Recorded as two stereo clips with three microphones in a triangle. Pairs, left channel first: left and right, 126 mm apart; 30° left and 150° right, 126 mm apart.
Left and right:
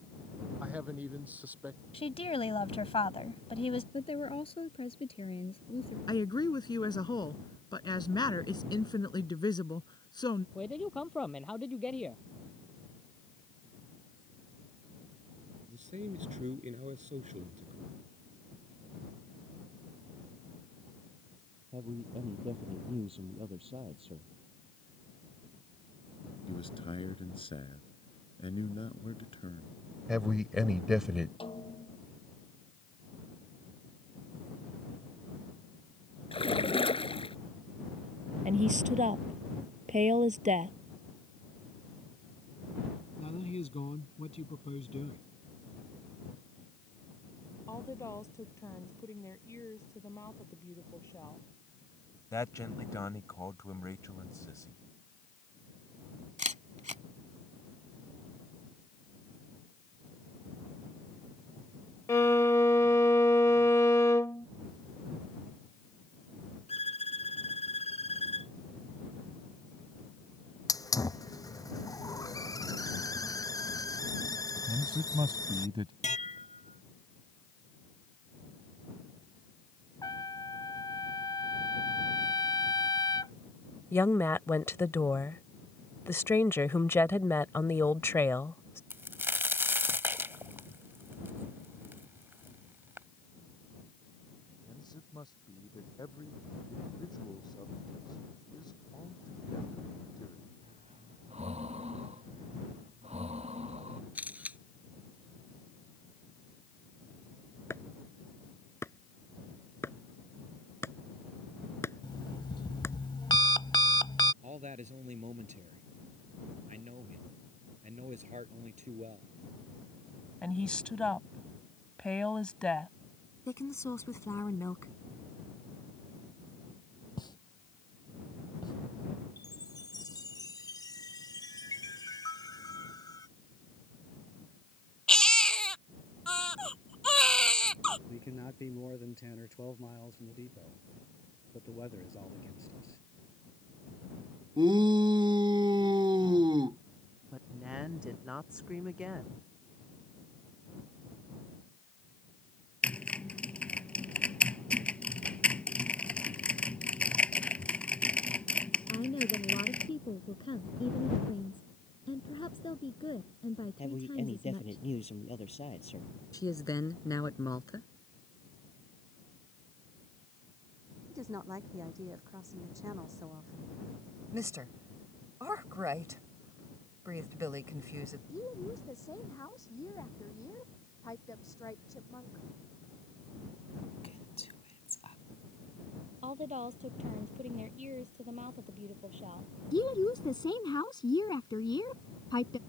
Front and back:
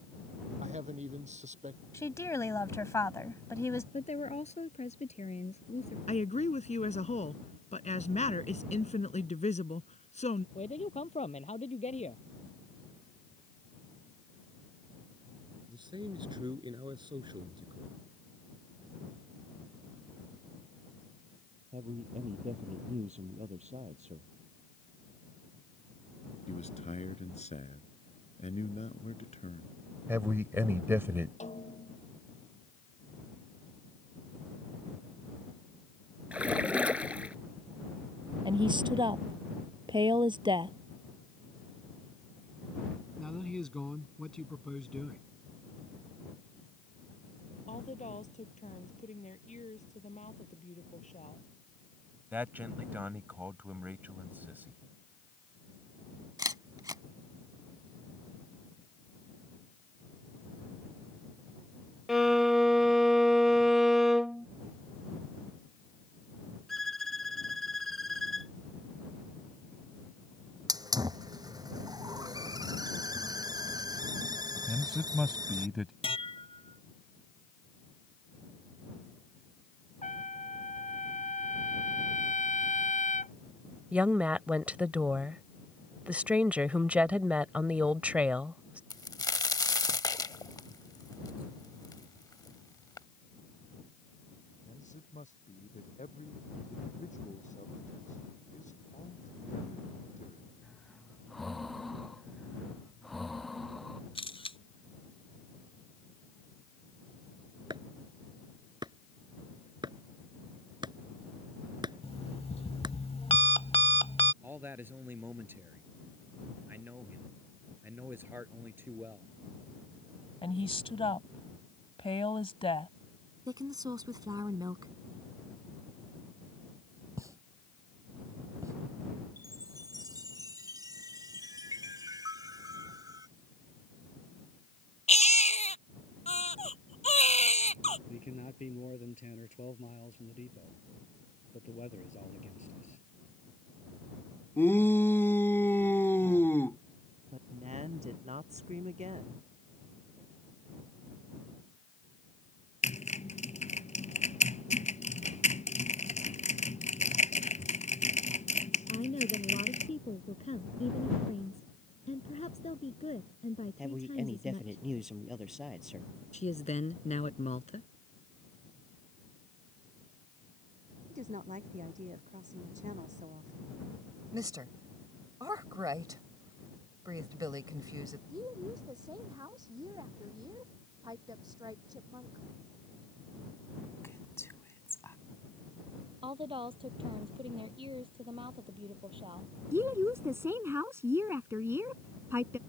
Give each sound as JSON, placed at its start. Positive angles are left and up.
{"t": 0.6, "sound": "a man speaking", "azimuth_deg": -170}
{"t": 1.9, "sound": "a woman speaking", "azimuth_deg": 90}
{"t": 3.9, "sound": "a woman speaking", "azimuth_deg": 50}
{"t": 6.1, "sound": "a woman speaking", "azimuth_deg": 40}
{"t": 10.6, "sound": "a man speaking", "azimuth_deg": 5}
{"t": 15.7, "sound": "a man speaking", "azimuth_deg": -100}
{"t": 21.7, "sound": "a man speaking", "azimuth_deg": -130}
{"t": 26.5, "sound": "a man speaking", "azimuth_deg": 50}
{"t": 30.1, "sound": "a man speaking", "azimuth_deg": -165}
{"t": 31.4, "sound": "a snare drum", "azimuth_deg": 50}
{"t": 36.3, "sound": "a splash", "azimuth_deg": 130}
{"t": 38.5, "sound": "a woman speaking", "azimuth_deg": -100}
{"t": 43.2, "sound": "a man speaking", "azimuth_deg": 115}
{"t": 47.7, "sound": "a woman speaking", "azimuth_deg": 25}
{"t": 52.3, "sound": "a man speaking", "azimuth_deg": 145}
{"t": 56.4, "sound": "a camera shutter", "azimuth_deg": -90}
{"t": 62.1, "sound": "a violin", "azimuth_deg": 130}
{"t": 66.7, "sound": "a violin", "azimuth_deg": 120}
{"t": 70.7, "sound": "a hiss", "azimuth_deg": 150}
{"t": 74.7, "sound": "a man speaking", "azimuth_deg": -60}
{"t": 76.0, "sound": "dishes clattering", "azimuth_deg": 70}
{"t": 80.0, "sound": "a trumpet", "azimuth_deg": 30}
{"t": 83.9, "sound": "a woman speaking", "azimuth_deg": 145}
{"t": 88.9, "sound": "a crack", "azimuth_deg": -25}
{"t": 94.7, "sound": "a man speaking", "azimuth_deg": 35}
{"t": 100.6, "sound": "breathing", "azimuth_deg": -60}
{"t": 104.2, "sound": "a camera shutter", "azimuth_deg": -10}
{"t": 107.7, "sound": "chopping", "azimuth_deg": 160}
{"t": 112.0, "sound": "an alarm clock", "azimuth_deg": 45}
{"t": 114.4, "sound": "a man speaking", "azimuth_deg": -75}
{"t": 120.4, "sound": "a woman speaking", "azimuth_deg": 10}
{"t": 123.5, "sound": "a woman speaking", "azimuth_deg": 155}
{"t": 127.2, "sound": "a pop", "azimuth_deg": 145}
{"t": 129.4, "sound": "a chime", "azimuth_deg": 150}
{"t": 135.1, "sound": "a baby crying", "azimuth_deg": 5}
{"t": 138.1, "sound": "a man speaking", "azimuth_deg": 25}
{"t": 144.6, "sound": "a shout", "azimuth_deg": -40}
{"t": 147.3, "sound": "a woman speaking", "azimuth_deg": -170}
{"t": 152.8, "sound": "typing on a keyboard", "azimuth_deg": 10}
{"t": 158.9, "sound": "a woman speaking", "azimuth_deg": 45}
{"t": 163.8, "sound": "a man speaking", "azimuth_deg": 125}
{"t": 166.3, "sound": "a man speaking", "azimuth_deg": 30}
{"t": 171.1, "sound": "a woman speaking", "azimuth_deg": -155}
{"t": 174.3, "sound": "a woman speaking", "azimuth_deg": -130}
{"t": 178.3, "sound": "a woman speaking", "azimuth_deg": 155}
{"t": 184.0, "sound": "whispering", "azimuth_deg": 95}
{"t": 186.2, "sound": "a woman speaking", "azimuth_deg": -105}
{"t": 189.7, "sound": "a woman speaking", "azimuth_deg": 145}